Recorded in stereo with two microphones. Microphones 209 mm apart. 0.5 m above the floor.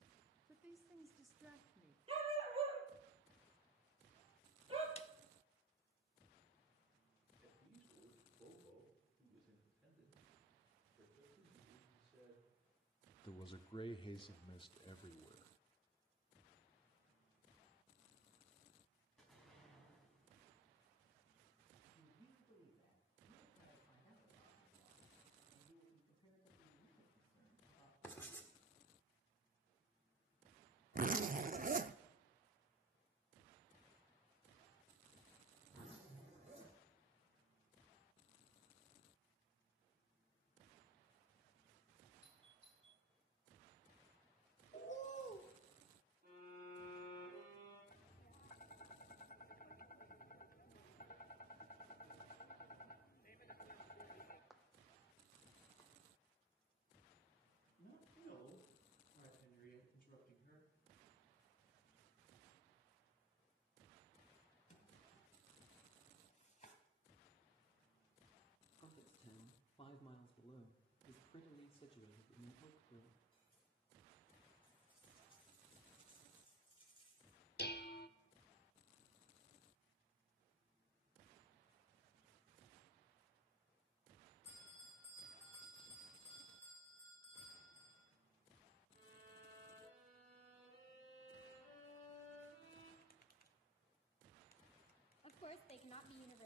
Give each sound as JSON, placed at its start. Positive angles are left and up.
{"t": 0.5, "sound": "a woman speaking", "side_deg": -5, "distance_m": 1.0}
{"t": 2.1, "sound": "a dog barking", "side_deg": -25, "distance_m": 2.5}
{"t": 5.0, "sound": "a snare drum", "side_deg": 30, "distance_m": 0.7}
{"t": 7.4, "sound": "a man speaking", "side_deg": -5, "distance_m": 9.5}
{"t": 13.2, "sound": "a man speaking", "side_deg": 25, "distance_m": 0.7}
{"t": 19.2, "sound": "an explosion", "side_deg": 0, "distance_m": 4.0}
{"t": 21.9, "sound": "a man speaking", "side_deg": 25, "distance_m": 5.0}
{"t": 28.0, "sound": "writing", "side_deg": 10, "distance_m": 1.6}
{"t": 30.9, "sound": "a zipper", "side_deg": -40, "distance_m": 0.5}
{"t": 35.7, "sound": "a zipper", "side_deg": -30, "distance_m": 8.0}
{"t": 42.2, "sound": "a doorbell", "side_deg": -30, "distance_m": 4.5}
{"t": 44.7, "sound": "a bird", "side_deg": 35, "distance_m": 1.6}
{"t": 46.2, "sound": "a violin", "side_deg": -40, "distance_m": 9.0}
{"t": 47.9, "sound": "tapping", "side_deg": 45, "distance_m": 0.8}
{"t": 54.5, "sound": "footsteps", "side_deg": 0, "distance_m": 1.4}
{"t": 57.8, "sound": "a woman speaking", "side_deg": 40, "distance_m": 4.5}
{"t": 64.7, "sound": "a drawer", "side_deg": 35, "distance_m": 2.0}
{"t": 68.8, "sound": "a man speaking", "side_deg": 25, "distance_m": 1.4}
{"t": 73.3, "sound": "cutlery clinking", "side_deg": 25, "distance_m": 3.5}
{"t": 77.6, "sound": "dishes clattering", "side_deg": 50, "distance_m": 0.8}
{"t": 84.5, "sound": "a bell", "side_deg": 10, "distance_m": 7.0}
{"t": 88.9, "sound": "a violin", "side_deg": -35, "distance_m": 5.5}
{"t": 93.0, "sound": "tapping", "side_deg": 45, "distance_m": 1.2}
{"t": 95.2, "sound": "a woman speaking", "side_deg": 30, "distance_m": 0.8}